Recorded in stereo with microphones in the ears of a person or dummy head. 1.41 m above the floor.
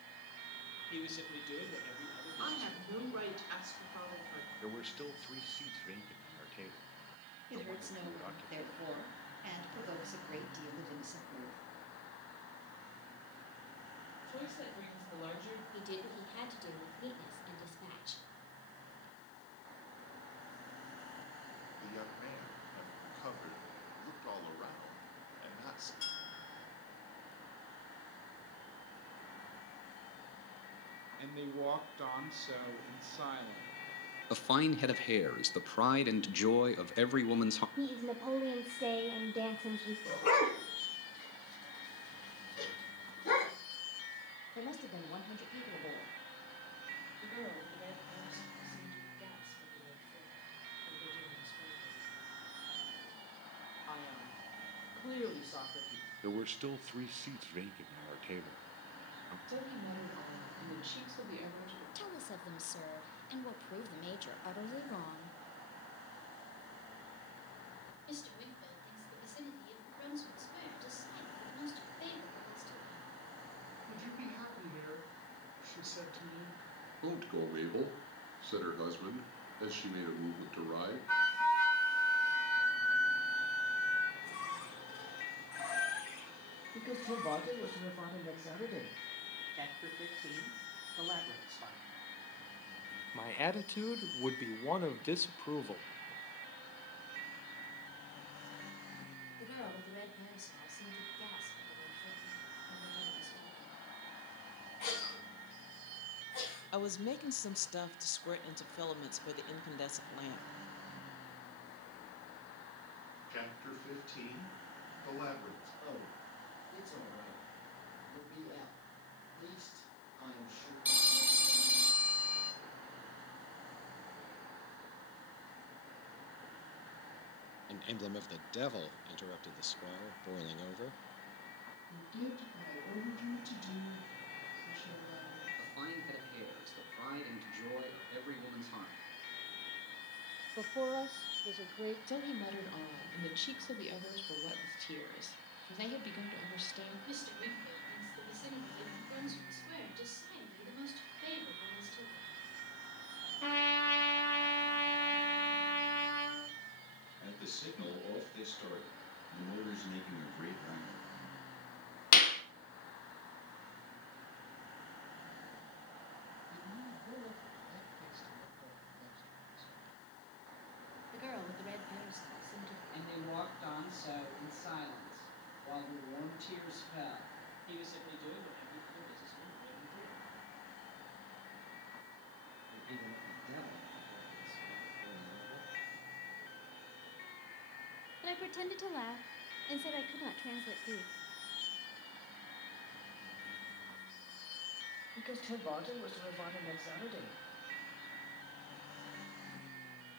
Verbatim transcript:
He was simply doing what every other person. I have no right to ask your father for... There were still three seats vacant at our table. It hurts no one, therefore, and provokes a great deal of innocent mirth. Choice that brings the larger... He did what he had to do with neatness and dispatch. The young man, uncovered, looked all around, and not seen. And they walked on so in silence. A fine head of hair is the pride and joy of every woman's heart. He's Napoleon's stay and dancing people. There must have been one hundred people aboard. The girl with the red eyes seemed to gasp at the red foot, and Virginia spoke. I am clearly Socrates. There were still three seats vacant at our table. Debbie muttered on, and the cheeks of the average. Tell us of them, sir, and we'll prove the Major utterly wrong. Mister Winkbell thinks the vicinity of Brunswick Square decidedly the most favorable to him. Would you be happy here? She said to me. Don't go, Mabel, said her husband, as she made a movement to ride. Because Tobata was her father next Saturday. Chapter fifteen, The Labyrinth Spine. My attitude would be one of disapproval. The girl with the red parasol seemed to gasp at the red foot, and I was making some stuff to squirt into filaments for the incandescent lamp. Chapter fifteen, The Labyrinth. Oh, it's all right. We'll be out. At least, I am sure. An emblem of the devil, interrupted the squire, boiling over. You did what I ordered you to do, Michelle. A fine head of hair is the pride and joy of every woman's heart. Before us was a great... So he muttered on, and the cheeks of the others were wet with tears, for they had begun to understand. Mister Winkbell thinks the vicinity of Brunswick Square decidedly the most favorable as to them. At the signal, off they started, the motors making a great round. The girl with the red parasol seemed to... And they walked on so in silence, while the warm tears fell. He was simply doing what every other businessman would do. And even if the devil... But I pretended to laugh and said I could not translate Greek. Because Tobata was to Nevada next Saturday.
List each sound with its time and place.
0.9 s a man speaking: 60° left (ahead or behind), 3 m; by 3.4 s 20° left (ahead or behind), 4 m
2.4 s a woman speaking: 80° right, 5 m
4.6 s a man speaking: 5° right (ahead or behind), 1.2 m
7.5 s a woman speaking: 40° right (ahead or behind), 3 m
14.2 s a woman speaking: 40° left (ahead or behind), 6 m
15.7 s a woman speaking: 55° left (ahead or behind), 4 m
21.8 s a man speaking: 75° left (ahead or behind), 2 m
26.0 s a bell: 55° left (ahead or behind), 4 m
31.2 s a woman speaking: 65° right (ahead or behind), 1.2 m
34.3 s a man speaking: 70° left (ahead or behind), 0.8 m
37.8 s a woman speaking: 20° right (ahead or behind), 1.0 m
40.0 s a dog barking: 55° left (ahead or behind), 4.5 m
44.5 s a woman speaking: 55° left (ahead or behind), 2 m
47.2 s a woman speaking: 10° right (ahead or behind), 6 m
53.9 s a man speaking: 20° left (ahead or behind), 1.8 m
56.2 s a man speaking: 35° right (ahead or behind), 0.6 m
59.5 s a woman speaking: 65° right (ahead or behind), 6 m
62.0 s a woman speaking: 50° left (ahead or behind), 1.1 m
68.1 s a woman speaking: 60° left (ahead or behind), 5 m
73.9 s a man speaking: 75° right (ahead or behind), 6.5 m
77.0 s a man speaking: 90° right, 2 m
81.1 s a flute: 10° left (ahead or behind), 3 m
84.2 s a squeak: 85° left, 8 m
86.7 s a man speaking: 15° left (ahead or behind), 2.5 m
89.5 s a man speaking: 20° right (ahead or behind), 2.5 m
93.1 s a man speaking: 15° left (ahead or behind), 0.8 m
99.4 s a woman speaking: 75° left (ahead or behind), 6 m
104.8 s a cough: 50° left (ahead or behind), 8 m
106.7 s a woman speaking: 80° left, 0.8 m
113.3 s a man speaking: 60° left (ahead or behind), 8 m
115.8 s a man speaking: 70° left (ahead or behind), 8 m
120.8 s a phone ringing: 5° right (ahead or behind), 1.3 m
127.7 s a man speaking: 35° left (ahead or behind), 0.5 m
131.9 s a woman speaking: 75° left (ahead or behind), 9.5 m
135.6 s a man speaking: 70° right (ahead or behind), 3 m
140.6 s a woman speaking: 20° right (ahead or behind), 0.7 m
142.1 s a woman speaking: 55° left (ahead or behind), 1.9 m
147.1 s a woman speaking: 70° right (ahead or behind), 6 m
153.4 s a trumpet: 15° left (ahead or behind), 4.5 m
157.2 s a man speaking: 60° left (ahead or behind), 6 m
162.1 s a clap: 50° left (ahead or behind), 0.9 m
166.5 s a man speaking: 25° right (ahead or behind), 6.5 m
171.1 s a woman speaking: 5° right (ahead or behind), 3 m
172.9 s a woman speaking: 40° left (ahead or behind), 8 m
177.7 s a man speaking: 70° right (ahead or behind), 5 m
182.7 s a man speaking: 65° right (ahead or behind), 1.8 m
188.2 s a woman speaking: 20° left (ahead or behind), 1.1 m
195.2 s a man speaking: 5° left (ahead or behind), 3 m